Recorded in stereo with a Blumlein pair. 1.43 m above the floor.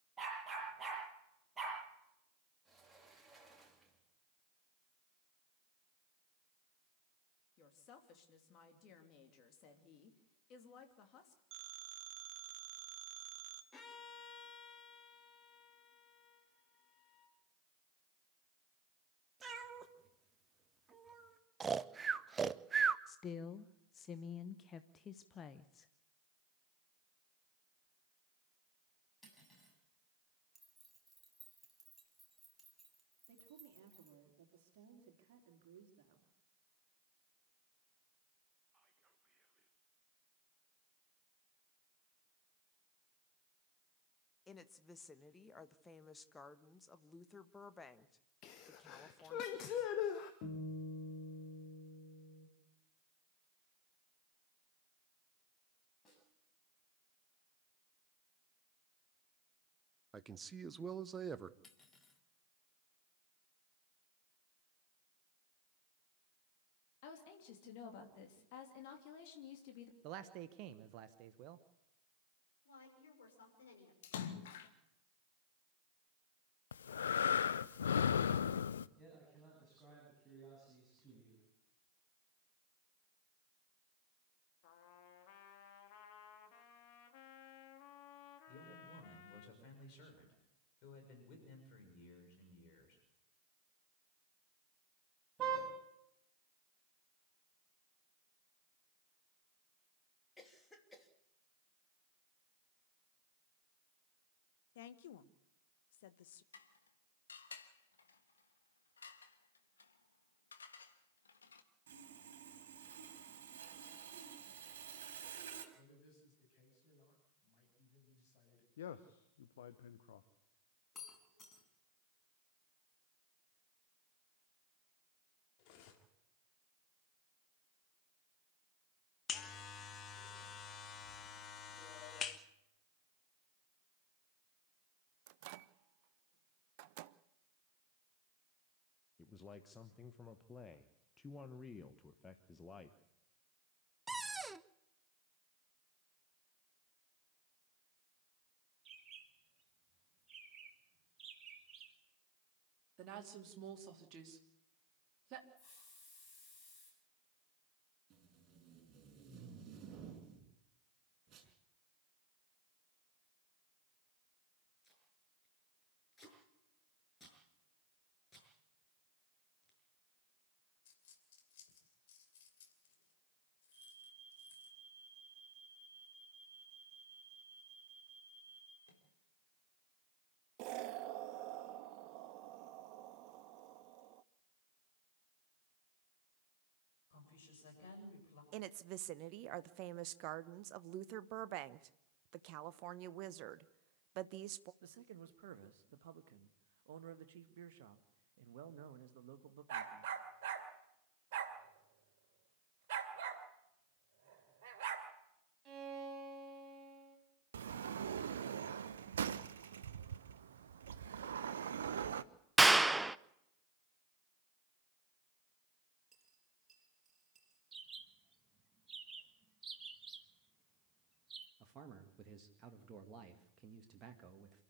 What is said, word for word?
Your selfishness, my dear Major, said he, is like the husk. Still, Simeon kept his place. They told me afterward that the stones had cut and bruised them. I can feel it. In its vicinity are the famous gardens of Luther Burbank, the California... I can see as well as I ever. I was anxious to know about this, as inoculation used to be the... The last day came, as last days will. Why, you're worse off than any of them. Yet I cannot describe the curiosities to you. The old woman was a family servant who had been with them for years and years. Thank you, said the servant. Whether this is the case or not might even be decided. Yes, replied Pencroft. It was like something from a play, too unreal to affect his life. Then add some small sausages. Let In its vicinity are the famous gardens of Luther Burbank, the California wizard. But these four... The second was Purvis, the publican, owner of the chief beer shop, and well known as the local bookmaker. A farmer with his out-of-door life can use tobacco with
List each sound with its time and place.
0.2 s a dog barking: 10° right, 8 m
2.6 s a sliding door: 5° right, 3.5 m
7.6 s a woman speaking: 35° left, 3 m
11.5 s a phone ringing: 30° right, 1.1 m
13.7 s a violin: 20° left, 2.5 m
19.4 s a cat meowing: 15° right, 1.8 m
21.6 s snoring: 15° right, 0.6 m
23.1 s a woman speaking: 25° left, 1.0 m
29.2 s cutlery clinking: 10° left, 6.5 m
30.6 s keys jangling: 5° right, 3.5 m
33.3 s a woman speaking: 55° right, 2.5 m
38.7 s whispering: 15° right, 1.8 m
44.5 s a woman speaking: 15° left, 1.2 m
48.4 s a sneeze: 40° left, 1.1 m
50.4 s a guitar: 45° left, 4 m
56.0 s a snare drum: 20° left, 7.5 m
60.1 s a man speaking: 15° right, 1.0 m
61.6 s cutlery clinking: 15° left, 2 m
67.0 s a woman speaking: 50° left, 3 m
70.0 s a man speaking: 40° right, 1.2 m
72.7 s a woman speaking: 65° left, 6 m
74.0 s a splash: 55° left, 1.6 m
76.7 s breathing: 65° left, 0.5 m
79.0 s a man speaking: 5° left, 8.5 m
84.6 s a trumpet: 45° left, 1.8 m
88.5 s a man speaking: 40° left, 6.5 m
95.4 s a car horn: 20° right, 6 m
100.4 s a cough: 10° left, 3 m
104.8 s a woman speaking: 55° left, 1.1 m
106.5 s dishes clattering: 70° left, 1.3 m
111.9 s sawing: 65° right, 3 m
115.8 s a man speaking: 35° left, 8 m
118.8 s a man speaking: 60° left, 1.0 m
121.0 s breaking glass: 20° left, 4.5 m
125.6 s cutlery clinking: 45° left, 2 m
129.3 s a buzzer: 30° left, 1.4 m
135.3 s a microwave: 50° right, 0.6 m
139.2 s a man speaking: 20° left, 1.2 m
144.1 s a cupboard door: 5° right, 0.6 m
148.8 s a bird: 25° right, 2.5 m
153.0 s a woman speaking: 30° right, 3 m
155.6 s a hiss: 30° left, 8.5 m
158.1 s tape being pulled: 25° right, 5 m
164.8 s tape being pulled: 15° left, 6.5 m
170.8 s a dropped coin: 55° left, 2.5 m
173.7 s an alarm: 40° right, 4.5 m
178.9 s a microwave: 60° left, 3 m
180.6 s an explosion: 40° right, 0.5 m
187.1 s a woman speaking: 55° left, 7.5 m
188.5 s a woman speaking: 40° right, 0.9 m
194.8 s a man speaking: 55° right, 1.6 m
199.7 s a dog barking: 50° right, 2.5 m
205.7 s a violin: 25° right, 5 m
207.5 s a sliding door: 65° right, 0.7 m
212.6 s a clap: 5° right, 0.6 m
216.1 s a dropped coin: 20° right, 6 m
217.7 s a bird: 15° right, 1.4 m
221.6 s a man speaking: 25° right, 2 m